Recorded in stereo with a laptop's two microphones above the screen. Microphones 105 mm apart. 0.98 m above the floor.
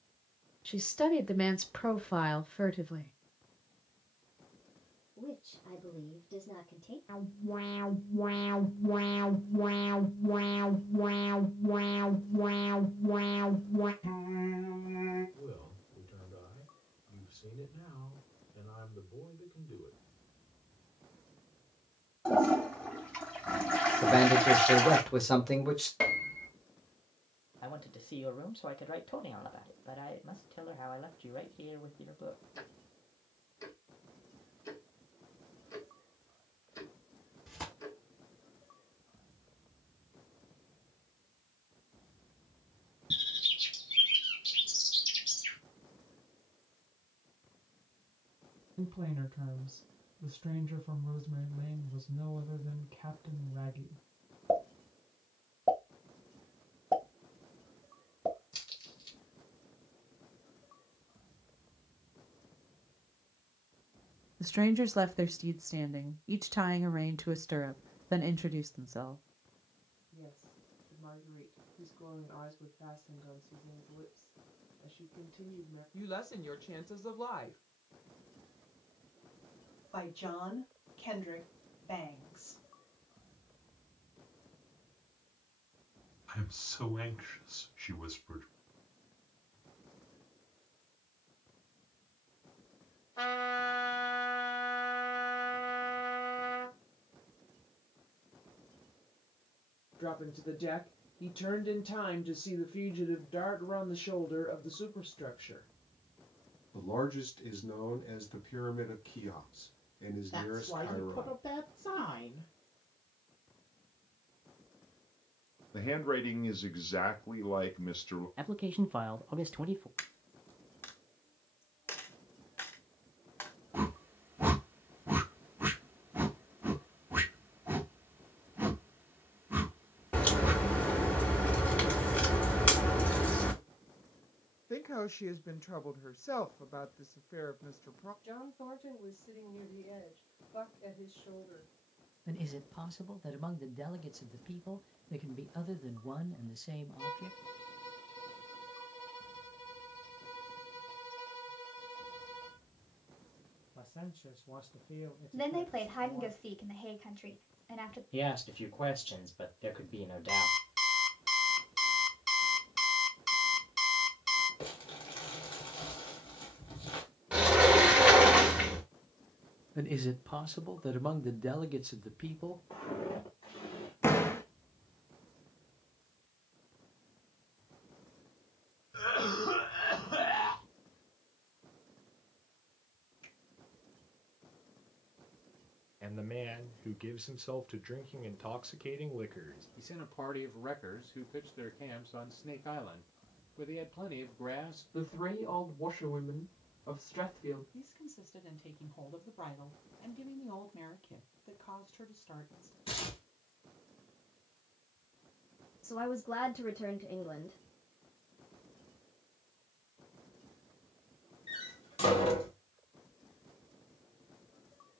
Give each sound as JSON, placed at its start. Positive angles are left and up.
{"t": 0.7, "sound": "a woman speaking", "side_deg": 10, "distance_m": 0.6}
{"t": 5.2, "sound": "a woman speaking", "side_deg": 75, "distance_m": 1.5}
{"t": 7.1, "sound": "an alarm", "side_deg": 55, "distance_m": 0.9}
{"t": 14.0, "sound": "singing", "side_deg": 65, "distance_m": 3.0}
{"t": 15.3, "sound": "a man speaking", "side_deg": 60, "distance_m": 3.0}
{"t": 22.2, "sound": "a toilet flushing", "side_deg": 10, "distance_m": 2.5}
{"t": 24.0, "sound": "a man speaking", "side_deg": 0, "distance_m": 1.5}
{"t": 26.0, "sound": "a piano", "side_deg": 10, "distance_m": 1.2}
{"t": 27.6, "sound": "a man speaking", "side_deg": 55, "distance_m": 1.3}
{"t": 32.5, "sound": "ticking", "side_deg": 30, "distance_m": 1.1}
{"t": 37.5, "sound": "tearing paper", "side_deg": 0, "distance_m": 2.5}
{"t": 43.1, "sound": "a bird", "side_deg": 55, "distance_m": 2.0}
{"t": 48.8, "sound": "a woman speaking", "side_deg": -45, "distance_m": 1.1}
{"t": 54.5, "sound": "a pop", "side_deg": -10, "distance_m": 1.4}
{"t": 58.5, "sound": "a crack", "side_deg": 55, "distance_m": 1.9}
{"t": 64.4, "sound": "a woman speaking", "side_deg": -30, "distance_m": 0.5}
{"t": 70.1, "sound": "a woman speaking", "side_deg": 65, "distance_m": 1.9}
{"t": 75.9, "sound": "a woman speaking", "side_deg": 35, "distance_m": 0.8}
{"t": 79.9, "sound": "a woman speaking", "side_deg": 70, "distance_m": 1.8}
{"t": 86.3, "sound": "a man speaking", "side_deg": 5, "distance_m": 2.5}
{"t": 93.2, "sound": "a trumpet", "side_deg": 45, "distance_m": 2.5}
{"t": 100.0, "sound": "a woman speaking", "side_deg": 55, "distance_m": 0.8}
{"t": 106.7, "sound": "a man speaking", "side_deg": 55, "distance_m": 1.6}
{"t": 110.3, "sound": "a woman speaking", "side_deg": 55, "distance_m": 2.0}
{"t": 115.7, "sound": "a man speaking", "side_deg": 45, "distance_m": 1.0}
{"t": 118.4, "sound": "a man speaking", "side_deg": -15, "distance_m": 0.6}
{"t": 120.0, "sound": "a dropped coin", "side_deg": 20, "distance_m": 0.6}
{"t": 123.7, "sound": "a whoosh", "side_deg": -20, "distance_m": 0.6}
{"t": 130.1, "sound": "a crack", "side_deg": 15, "distance_m": 2.0}
{"t": 134.7, "sound": "a woman speaking", "side_deg": 25, "distance_m": 0.5}
{"t": 138.2, "sound": "a woman speaking", "side_deg": 75, "distance_m": 1.6}
{"t": 142.3, "sound": "a man speaking", "side_deg": 0, "distance_m": 0.6}
{"t": 147.0, "sound": "a violin", "side_deg": 45, "distance_m": 1.1}
{"t": 153.8, "sound": "a man speaking", "side_deg": 50, "distance_m": 1.0}
{"t": 155.3, "sound": "a woman speaking", "side_deg": 5, "distance_m": 2.0}
{"t": 158.1, "sound": "a man speaking", "side_deg": 65, "distance_m": 1.7}
{"t": 160.3, "sound": "an alarm clock", "side_deg": 0, "distance_m": 0.6}
{"t": 164.6, "sound": "crumpling", "side_deg": 55, "distance_m": 1.2}
{"t": 167.3, "sound": "a sliding door", "side_deg": -10, "distance_m": 1.1}
{"t": 169.8, "sound": "a man speaking", "side_deg": -10, "distance_m": 1.0}
{"t": 172.7, "sound": "footsteps", "side_deg": 55, "distance_m": 3.0}
{"t": 174.0, "sound": "a door slam", "side_deg": 25, "distance_m": 0.6}
{"t": 178.9, "sound": "a cough", "side_deg": 45, "distance_m": 0.8}
{"t": 183.2, "sound": "a finger snap", "side_deg": 50, "distance_m": 2.5}
{"t": 186.0, "sound": "a man speaking", "side_deg": -10, "distance_m": 0.6}
{"t": 189.8, "sound": "a man speaking", "side_deg": 35, "distance_m": 1.4}
{"t": 194.9, "sound": "a woman speaking", "side_deg": 55, "distance_m": 2.5}
{"t": 197.7, "sound": "a woman speaking", "side_deg": 70, "distance_m": 1.3}
{"t": 202.9, "sound": "tearing paper", "side_deg": 60, "distance_m": 0.8}
{"t": 205.8, "sound": "a woman speaking", "side_deg": 25, "distance_m": 0.6}
{"t": 211.5, "sound": "a door slam", "side_deg": 85, "distance_m": 1.7}